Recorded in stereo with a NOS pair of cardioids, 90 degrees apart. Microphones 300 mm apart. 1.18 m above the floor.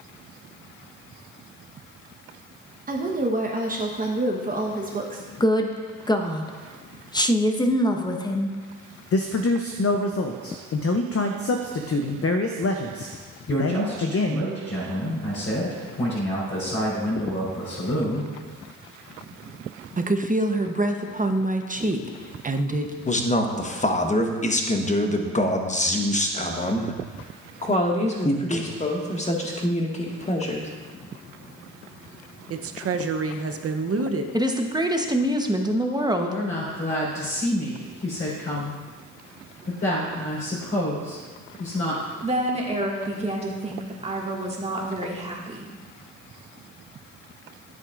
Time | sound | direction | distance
2.9 | a woman speaking | 30° right | 1.1 m
5.4 | a woman speaking | 15° left | 1.1 m
9.1 | a man speaking | 50° left | 0.6 m
13.5 | a man speaking | 50° left | 4 m
20.0 | a woman speaking | 25° right | 0.8 m
23.1 | a man speaking | 25° left | 1.2 m
27.6 | a woman speaking | 25° left | 1.7 m
32.5 | a woman speaking | 50° right | 0.8 m
34.3 | a woman speaking | 15° right | 0.9 m
36.2 | a woman speaking | 40° left | 4 m
42.2 | a woman speaking | 20° right | 1.8 m